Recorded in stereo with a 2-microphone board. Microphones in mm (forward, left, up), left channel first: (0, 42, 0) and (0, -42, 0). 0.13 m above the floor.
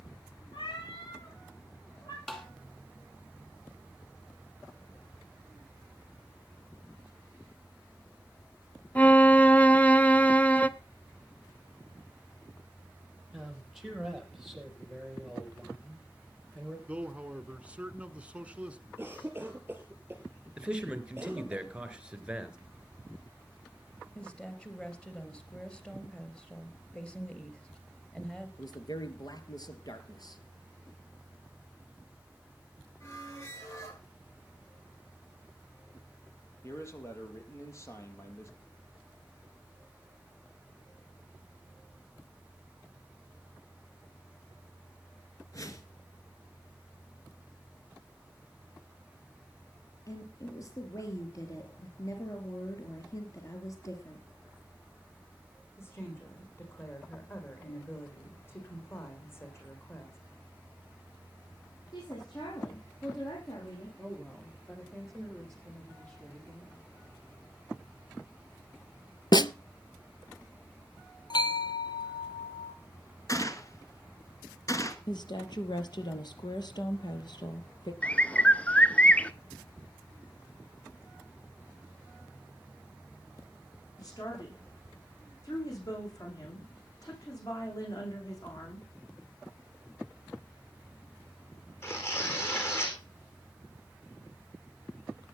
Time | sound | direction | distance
0.5 | a cat meowing | 60° left (ahead or behind) | 8.5 m
2.3 | tapping | 5° left (ahead or behind) | 3 m
8.9 | a violin | 15° left (ahead or behind) | 0.7 m
13.3 | a man speaking | 5° right (ahead or behind) | 5.5 m
16.9 | a man speaking | 15° right (ahead or behind) | 1.2 m
19.0 | a cough | 25° right (ahead or behind) | 3 m
20.6 | a man speaking | 10° right (ahead or behind) | 2 m
24.1 | a woman speaking | 10° left (ahead or behind) | 2.5 m
28.6 | a man speaking | 55° left (ahead or behind) | 2.5 m
33.0 | a squeak | 35° left (ahead or behind) | 6 m
36.6 | a man speaking | 35° left (ahead or behind) | 3.5 m
45.5 | a whoosh | 45° left (ahead or behind) | 2.5 m
50.1 | a woman speaking | 40° left (ahead or behind) | 3.5 m
55.8 | a woman speaking | 30° left (ahead or behind) | 8 m
61.9 | a woman speaking | 50° left (ahead or behind) | 7 m
64.0 | a woman speaking | 15° left (ahead or behind) | 5 m
69.3 | a snare drum | 60° left (ahead or behind) | 0.6 m
71.3 | a bell | 60° left (ahead or behind) | 1.6 m
73.3 | a gunshot | 40° left (ahead or behind) | 1.9 m
75.1 | a woman speaking | 60° left (ahead or behind) | 3 m
78.0 | a bird | 15° left (ahead or behind) | 0.6 m
84.0 | a woman speaking | 45° left (ahead or behind) | 9.5 m
91.8 | tearing paper | 30° left (ahead or behind) | 4.5 m